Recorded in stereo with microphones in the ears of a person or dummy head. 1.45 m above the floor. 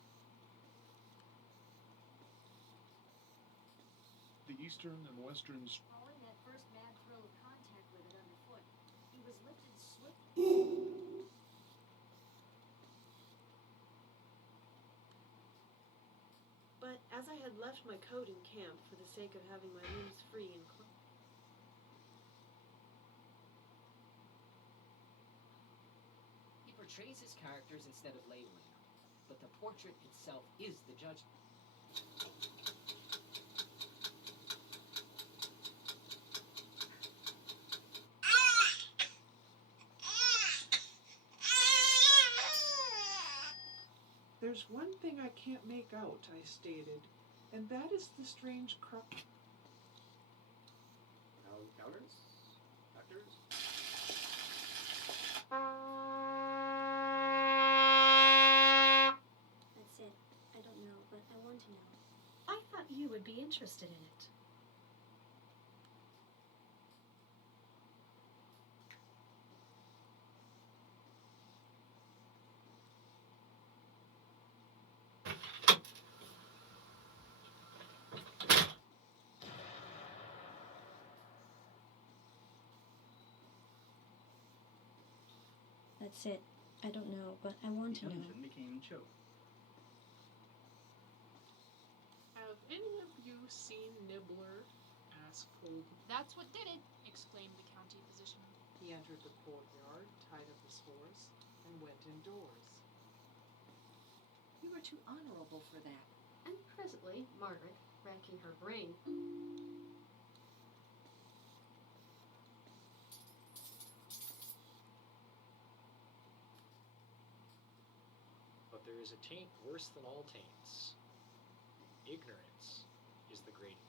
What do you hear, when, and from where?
4.5 s a man speaking: 15° right (ahead or behind), 0.7 m
5.9 s a woman speaking: 75° left (ahead or behind), 1.6 m
10.4 s a shout: 40° right (ahead or behind), 1.1 m
16.8 s a woman speaking: 15° right (ahead or behind), 1.1 m
19.8 s breathing: 55° left (ahead or behind), 1.6 m
26.7 s a man speaking: 50° left (ahead or behind), 1.1 m
31.9 s ticking: 30° left (ahead or behind), 1.6 m
38.2 s a baby crying: 25° right (ahead or behind), 1.3 m
42.5 s a chime: 15° left (ahead or behind), 1.1 m
44.4 s a woman speaking: 45° right (ahead or behind), 0.6 m
49.1 s writing: 40° right (ahead or behind), 0.8 m
51.4 s a man speaking: 65° right (ahead or behind), 0.6 m
53.5 s boiling: 45° right (ahead or behind), 0.6 m
55.5 s a trumpet: 15° left (ahead or behind), 0.8 m
59.8 s a woman speaking: 70° right (ahead or behind), 0.8 m
62.5 s a woman speaking: 20° right (ahead or behind), 1.6 m
68.9 s a finger snap: 40° left (ahead or behind), 0.6 m
75.2 s a door slam: 60° right (ahead or behind), 0.8 m
79.4 s an explosion: 35° left (ahead or behind), 0.9 m
86.0 s a woman speaking: 45° left (ahead or behind), 0.7 m
87.9 s a man speaking: 50° left (ahead or behind), 1.1 m
92.3 s a woman speaking: 80° right, 0.7 m
96.0 s a woman speaking: 85° right, 0.5 m
98.8 s a woman speaking: 5° right (ahead or behind), 1.0 m
104.6 s a woman speaking: 65° right (ahead or behind), 0.5 m
106.5 s a woman speaking: 20° left (ahead or behind), 1.2 m
109.0 s a ringtone: 50° right (ahead or behind), 1.3 m
113.1 s a dropped coin: 45° left (ahead or behind), 1.4 m
118.7 s a man speaking: centre (ahead or behind), 0.9 m